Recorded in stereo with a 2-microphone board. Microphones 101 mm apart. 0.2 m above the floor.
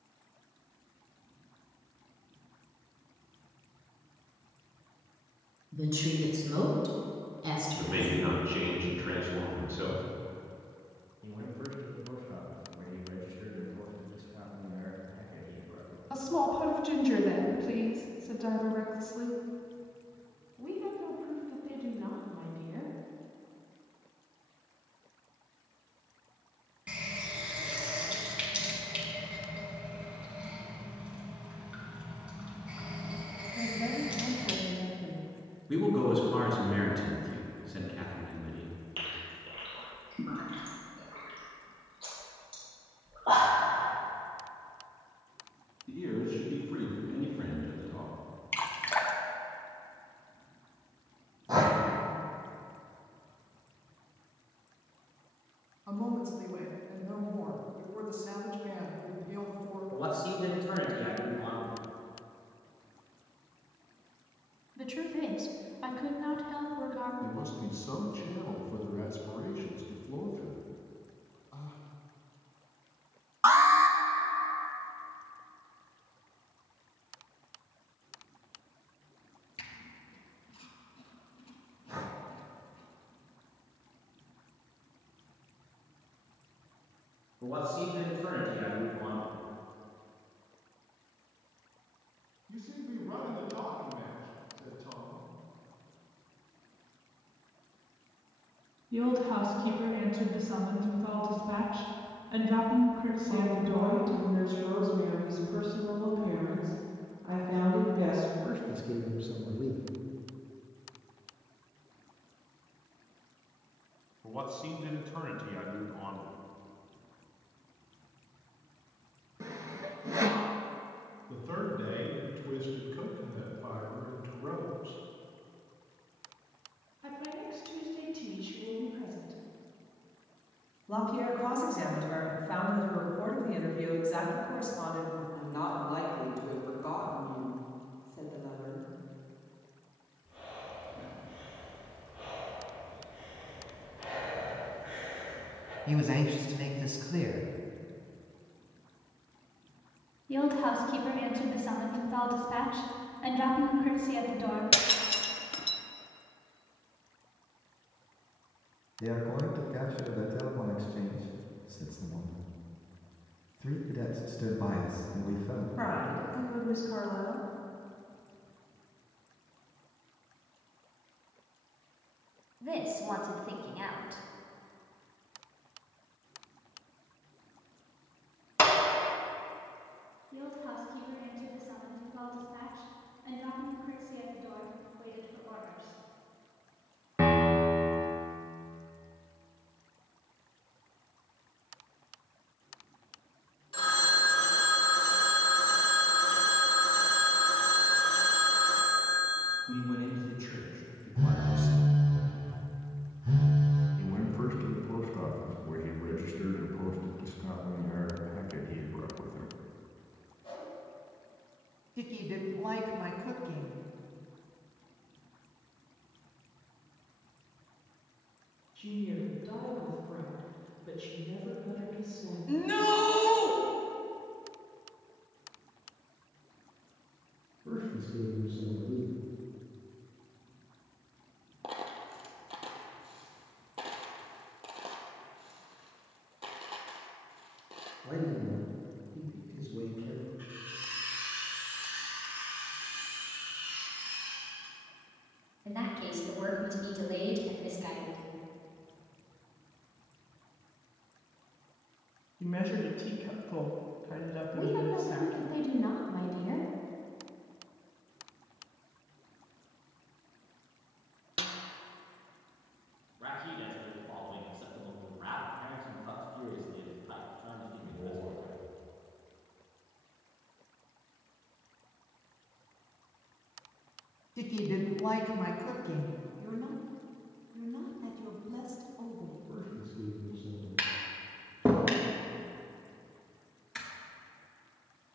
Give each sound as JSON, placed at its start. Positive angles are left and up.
{"t": 5.7, "sound": "a woman speaking", "side_deg": -25, "distance_m": 2.5}
{"t": 7.8, "sound": "a man speaking", "side_deg": -25, "distance_m": 2.5}
{"t": 11.2, "sound": "a man speaking", "side_deg": -40, "distance_m": 2.0}
{"t": 16.1, "sound": "a woman speaking", "side_deg": 5, "distance_m": 1.3}
{"t": 20.6, "sound": "a woman speaking", "side_deg": -20, "distance_m": 1.7}
{"t": 26.9, "sound": "a running tap", "side_deg": -10, "distance_m": 1.3}
{"t": 33.5, "sound": "a woman speaking", "side_deg": 30, "distance_m": 1.2}
{"t": 35.7, "sound": "a man speaking", "side_deg": 0, "distance_m": 2.5}
{"t": 39.0, "sound": "a gasp", "side_deg": -65, "distance_m": 3.5}
{"t": 45.9, "sound": "a man speaking", "side_deg": 15, "distance_m": 1.8}
{"t": 48.5, "sound": "dripping", "side_deg": 20, "distance_m": 0.7}
{"t": 51.5, "sound": "breathing", "side_deg": -40, "distance_m": 1.4}
{"t": 55.9, "sound": "a woman speaking", "side_deg": -20, "distance_m": 1.8}
{"t": 59.9, "sound": "a man speaking", "side_deg": 50, "distance_m": 2.0}
{"t": 64.8, "sound": "a woman speaking", "side_deg": -5, "distance_m": 1.2}
{"t": 67.2, "sound": "a man speaking", "side_deg": 30, "distance_m": 1.2}
{"t": 73.4, "sound": "an alarm", "side_deg": -30, "distance_m": 0.9}
{"t": 79.6, "sound": "a squeak", "side_deg": 75, "distance_m": 1.1}
{"t": 81.9, "sound": "breathing", "side_deg": -30, "distance_m": 0.7}
{"t": 87.4, "sound": "a man speaking", "side_deg": -35, "distance_m": 2.0}
{"t": 92.5, "sound": "a man speaking", "side_deg": -40, "distance_m": 1.8}
{"t": 98.9, "sound": "a woman speaking", "side_deg": -50, "distance_m": 2.0}
{"t": 103.3, "sound": "a woman speaking", "side_deg": -50, "distance_m": 3.5}
{"t": 108.4, "sound": "a man speaking", "side_deg": -15, "distance_m": 1.7}
{"t": 114.2, "sound": "a man speaking", "side_deg": -10, "distance_m": 1.2}
{"t": 119.4, "sound": "sawing", "side_deg": -35, "distance_m": 0.5}
{"t": 121.3, "sound": "a man speaking", "side_deg": -30, "distance_m": 1.8}
{"t": 127.0, "sound": "a woman speaking", "side_deg": -60, "distance_m": 2.5}
{"t": 130.9, "sound": "a woman speaking", "side_deg": 15, "distance_m": 1.9}
{"t": 135.3, "sound": "a woman speaking", "side_deg": 40, "distance_m": 1.9}
{"t": 140.2, "sound": "breathing", "side_deg": -15, "distance_m": 3.0}
{"t": 145.9, "sound": "a man speaking", "side_deg": -15, "distance_m": 1.0}
{"t": 150.3, "sound": "a woman speaking", "side_deg": 15, "distance_m": 1.1}
{"t": 154.7, "sound": "breaking glass", "side_deg": 80, "distance_m": 0.5}
{"t": 159.0, "sound": "a man speaking", "side_deg": 20, "distance_m": 1.1}
{"t": 165.8, "sound": "a woman speaking", "side_deg": 25, "distance_m": 1.7}
{"t": 172.6, "sound": "a woman speaking", "side_deg": -15, "distance_m": 1.1}
{"t": 178.6, "sound": "a clap", "side_deg": 25, "distance_m": 2.0}
{"t": 180.3, "sound": "a woman speaking", "side_deg": -40, "distance_m": 2.5}
{"t": 187.2, "sound": "a piano", "side_deg": -30, "distance_m": 1.5}
{"t": 193.7, "sound": "a phone ringing", "side_deg": 55, "distance_m": 1.6}
{"t": 199.7, "sound": "a man speaking", "side_deg": 30, "distance_m": 2.0}
{"t": 201.2, "sound": "a phone buzzing", "side_deg": -55, "distance_m": 2.0}
{"t": 204.0, "sound": "a man speaking", "side_deg": 30, "distance_m": 1.4}
{"t": 210.4, "sound": "a whoosh", "side_deg": 60, "distance_m": 2.0}
{"t": 212.0, "sound": "a woman speaking", "side_deg": -25, "distance_m": 1.0}
{"t": 218.8, "sound": "a woman speaking", "side_deg": 5, "distance_m": 3.0}
{"t": 222.5, "sound": "a shout", "side_deg": 15, "distance_m": 1.1}
{"t": 227.7, "sound": "a man speaking", "side_deg": -45, "distance_m": 1.8}
{"t": 231.6, "sound": "a dropped coin", "side_deg": -85, "distance_m": 0.9}
{"t": 238.0, "sound": "a man speaking", "side_deg": -30, "distance_m": 3.0}
{"t": 240.4, "sound": "cutlery clinking", "side_deg": -20, "distance_m": 1.7}
{"t": 245.7, "sound": "a woman speaking", "side_deg": -30, "distance_m": 1.8}
{"t": 252.4, "sound": "a woman speaking", "side_deg": 25, "distance_m": 1.0}
{"t": 254.5, "sound": "a woman speaking", "side_deg": 40, "distance_m": 1.4}
{"t": 261.4, "sound": "a snare drum", "side_deg": -70, "distance_m": 0.7}
{"t": 263.2, "sound": "a man speaking", "side_deg": -60, "distance_m": 2.0}
{"t": 267.8, "sound": "a man speaking", "side_deg": -25, "distance_m": 1.9}
{"t": 274.4, "sound": "a woman speaking", "side_deg": 35, "distance_m": 1.2}
{"t": 276.4, "sound": "a woman speaking", "side_deg": -40, "distance_m": 1.3}
{"t": 279.5, "sound": "a man speaking", "side_deg": -50, "distance_m": 1.4}
{"t": 280.8, "sound": "tapping", "side_deg": -20, "distance_m": 1.0}
{"t": 283.8, "sound": "crushing", "side_deg": 5, "distance_m": 1.7}